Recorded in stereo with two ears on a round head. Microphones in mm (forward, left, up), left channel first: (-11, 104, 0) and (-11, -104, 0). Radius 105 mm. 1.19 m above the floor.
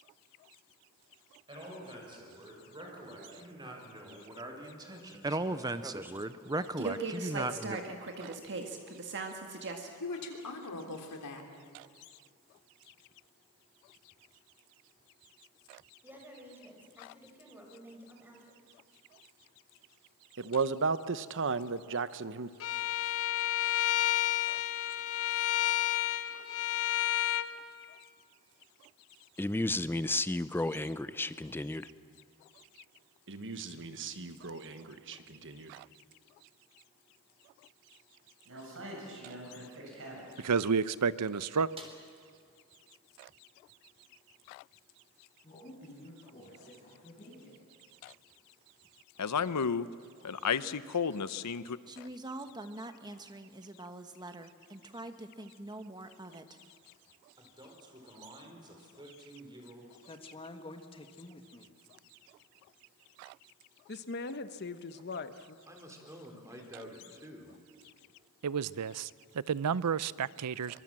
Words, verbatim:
At all events, Edward, recollect you do not... start and quickened his pace, for the sounds had suggested you were too honorable for that. It was about this time that Jackson him... It amuses me to see you grow angry, she continued. It amuses me to see you grow angry, she continued. Now scientists show a fixed habit. Because we expect an astronomer. As I moved, an icy coldness seemed to... She resolved on not answering Isabella's letter and tried to think no more of it. Adults with the minds of thirteen-year-olds. That's why I'm going to take him with me. This man had saved his life. I must own I doubted too. It was this, that the number of spectators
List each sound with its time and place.
1.5 s a man speaking: 20° right (ahead or behind), 7 m; by 6.2 s 5° right (ahead or behind), 1.1 m
5.2 s a man speaking: 15° right (ahead or behind), 0.7 m
6.8 s a woman speaking: 55° right (ahead or behind), 1.8 m
10.0 s a woman speaking: 75° left (ahead or behind), 3.5 m
16.0 s a woman speaking: 10° right (ahead or behind), 5 m
20.4 s a man speaking: 55° right (ahead or behind), 0.8 m
22.6 s a violin: 65° left (ahead or behind), 1.0 m
29.4 s a man speaking: 10° left (ahead or behind), 0.6 m
33.3 s a man speaking: 55° right (ahead or behind), 1.4 m
38.5 s a man speaking: 55° right (ahead or behind), 8 m
40.4 s a man speaking: 70° right (ahead or behind), 0.6 m
41.8 s a snare drum: 25° right (ahead or behind), 3.5 m
45.4 s a woman speaking: 25° left (ahead or behind), 9.5 m
49.2 s a man speaking: 75° left (ahead or behind), 0.8 m
51.9 s a woman speaking: 20° right (ahead or behind), 1.2 m
57.4 s a man speaking: 20° right (ahead or behind), 4 m
60.1 s a man speaking: 25° left (ahead or behind), 1.6 m
63.9 s a woman speaking: 45° left (ahead or behind), 1.0 m
65.7 s a man speaking: 15° right (ahead or behind), 4 m
68.4 s a man speaking: 75° right (ahead or behind), 0.5 m